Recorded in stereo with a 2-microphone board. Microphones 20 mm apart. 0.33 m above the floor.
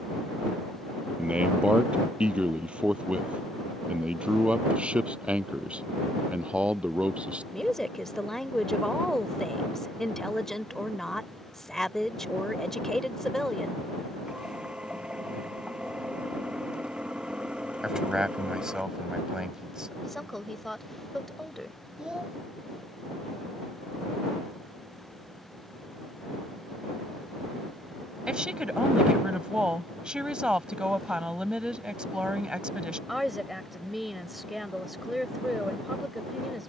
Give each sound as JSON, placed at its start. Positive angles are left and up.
{"t": 1.2, "sound": "a man speaking", "side_deg": -65}
{"t": 7.5, "sound": "a woman speaking", "side_deg": 20}
{"t": 14.3, "sound": "a drill", "side_deg": -60}
{"t": 17.8, "sound": "a man speaking", "side_deg": -35}
{"t": 20.0, "sound": "a woman speaking", "side_deg": 10}
{"t": 22.0, "sound": "a child speaking", "side_deg": -40}
{"t": 28.3, "sound": "a woman speaking", "side_deg": -55}
{"t": 33.1, "sound": "a woman speaking", "side_deg": -5}